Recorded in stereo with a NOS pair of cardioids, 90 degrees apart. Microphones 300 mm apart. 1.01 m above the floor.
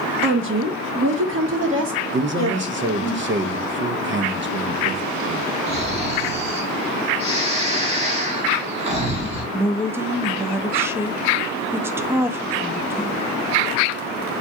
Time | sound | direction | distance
0.2 | a woman speaking | 45° right | 1.0 m
2.1 | a man speaking | 40° right | 0.7 m
5.7 | snoring | 20° right | 1.5 m
9.5 | a woman speaking | 10° right | 0.7 m